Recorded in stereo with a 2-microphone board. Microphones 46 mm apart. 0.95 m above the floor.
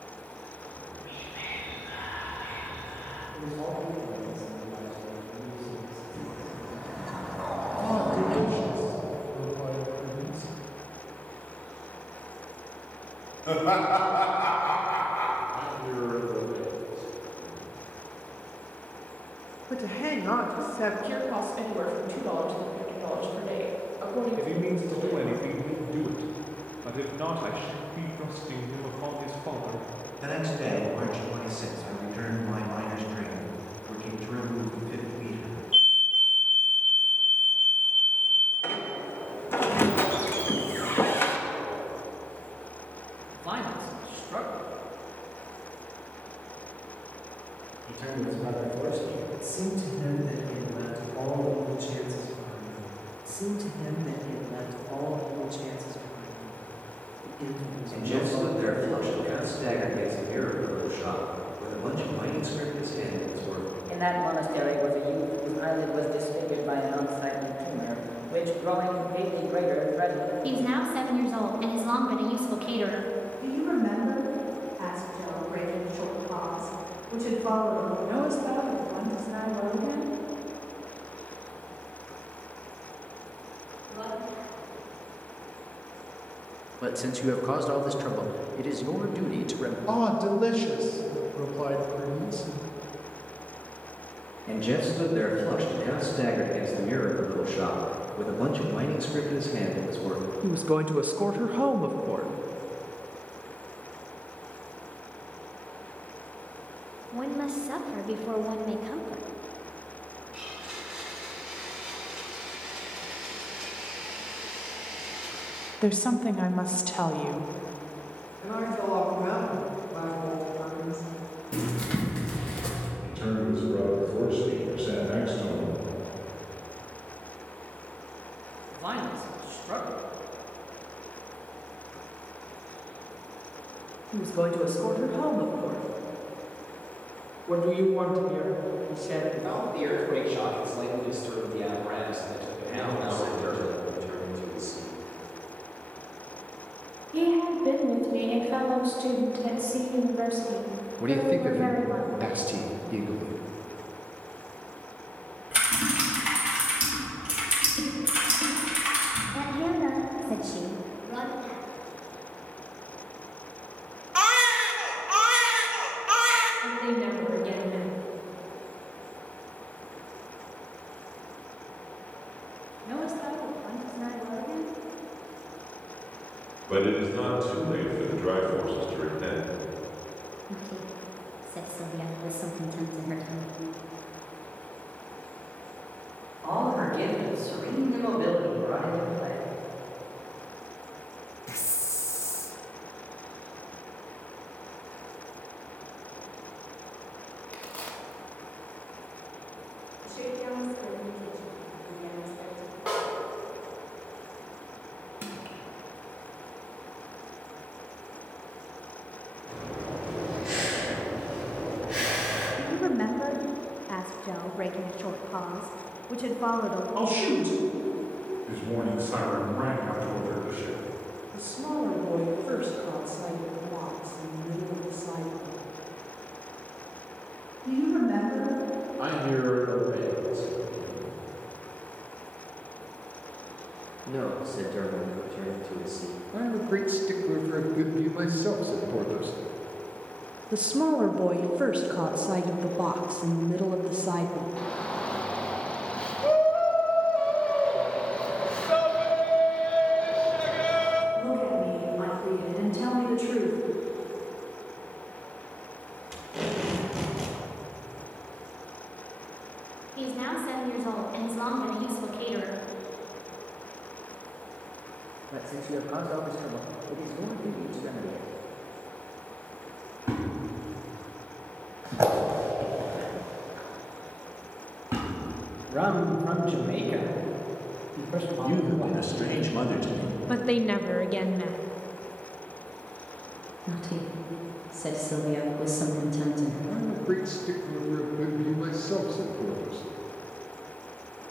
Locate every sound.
0.6 s whispering: 60° left (ahead or behind), 2.5 m
3.3 s a man speaking: 35° right (ahead or behind), 1.3 m
6.1 s a whoosh: 5° right (ahead or behind), 1.4 m
7.8 s a man speaking: 50° left (ahead or behind), 1.4 m
13.5 s laughter: 65° left (ahead or behind), 2 m
15.5 s a man speaking: 30° right (ahead or behind), 2 m
19.7 s a woman speaking: 60° left (ahead or behind), 0.9 m
21.0 s a woman speaking: 45° right (ahead or behind), 1.5 m
24.4 s a man speaking: 45° right (ahead or behind), 0.6 m
30.2 s a man speaking: 20° right (ahead or behind), 3 m
35.7 s a fire alarm: 15° right (ahead or behind), 1.4 m
38.6 s a squeak: 50° left (ahead or behind), 0.7 m
43.3 s a man speaking: 40° right (ahead or behind), 1.2 m
47.9 s a man speaking: 65° right (ahead or behind), 2 m
49.4 s a man speaking: 45° left (ahead or behind), 2.5 m
53.2 s a man speaking: 20° right (ahead or behind), 2.0 m
57.9 s a man speaking: 55° right (ahead or behind), 2.5 m
63.9 s a man speaking: 55° right (ahead or behind), 1.2 m
70.4 s a woman speaking: 30° right (ahead or behind), 1.0 m
73.4 s a woman speaking: 80° right, 3 m
78.0 s a woman speaking: 70° right (ahead or behind), 1.6 m
83.9 s a woman speaking: 50° right (ahead or behind), 3 m
86.8 s a man speaking: centre (ahead or behind), 0.8 m
89.9 s a man speaking: 20° left (ahead or behind), 1.0 m
94.5 s a man speaking: 20° left (ahead or behind), 0.9 m
100.4 s a woman speaking: 35° right (ahead or behind), 0.5 m
107.1 s a woman speaking: 15° right (ahead or behind), 0.5 m
110.3 s a blender: 20° right (ahead or behind), 2.5 m
115.8 s a woman speaking: 25° left (ahead or behind), 0.5 m
118.4 s a woman speaking: 55° left (ahead or behind), 2.5 m
121.5 s writing: 20° left (ahead or behind), 1.4 m
123.0 s a man speaking: 25° right (ahead or behind), 3 m
128.7 s a man speaking: 55° right (ahead or behind), 1.2 m
134.1 s a woman speaking: 30° left (ahead or behind), 1.3 m
137.5 s a woman speaking: centre (ahead or behind), 1.9 m
139.3 s a man speaking: 30° right (ahead or behind), 2.5 m
142.7 s a man speaking: 75° right (ahead or behind), 1.7 m
147.1 s a woman speaking: 45° right (ahead or behind), 1.6 m
151.0 s a man speaking: 35° right (ahead or behind), 0.9 m
155.5 s typing on a keyboard: 30° right (ahead or behind), 2.5 m
159.3 s a woman speaking: 10° right (ahead or behind), 0.6 m
161.0 s a woman speaking: 10° right (ahead or behind), 1.6 m
164.2 s a baby crying: 20° right (ahead or behind), 0.8 m
166.6 s a woman speaking: 20° right (ahead or behind), 2 m
172.8 s a woman speaking: 20° right (ahead or behind), 1.6 m
176.7 s a man speaking: 15° right (ahead or behind), 3 m
180.5 s a woman speaking: 30° right (ahead or behind), 1.1 m
186.4 s a man speaking: 75° right (ahead or behind), 3 m
191.5 s a hiss: 80° left, 0.5 m
197.5 s a crack: 30° left (ahead or behind), 1.1 m
200.0 s a woman speaking: 60° left (ahead or behind), 2 m
202.9 s a snare drum: 25° right (ahead or behind), 3 m
205.2 s crushing: 50° right (ahead or behind), 1.2 m
209.5 s breathing: 15° right (ahead or behind), 3 m
212.6 s a woman speaking: 30° left (ahead or behind), 0.7 m
216.9 s a man speaking: 45° right (ahead or behind), 1.8 m
221.3 s a woman speaking: 45° right (ahead or behind), 1.5 m
227.7 s a woman speaking: 25° right (ahead or behind), 2.5 m
229.0 s a man speaking: 65° right (ahead or behind), 1.2 m
234.1 s a man speaking: centre (ahead or behind), 0.7 m
236.3 s a man speaking: 40° right (ahead or behind), 0.9 m
240.5 s a woman speaking: 25° right (ahead or behind), 0.5 m
244.6 s a shout: 20° left (ahead or behind), 0.9 m
251.2 s a woman speaking: 55° left (ahead or behind), 2 m
256.1 s tape being pulled: 10° right (ahead or behind), 1.9 m
260.0 s a woman speaking: 45° left (ahead or behind), 1.2 m
265.3 s a man speaking: 70° right (ahead or behind), 0.6 m
270.1 s a thud: 70° right (ahead or behind), 1.6 m
275.7 s a man speaking: 35° right (ahead or behind), 1.3 m
278.4 s a man speaking: 75° left (ahead or behind), 1.1 m
280.3 s a woman speaking: 20° left (ahead or behind), 0.6 m
283.7 s a woman speaking: centre (ahead or behind), 0.9 m
286.7 s a man speaking: 15° left (ahead or behind), 0.9 m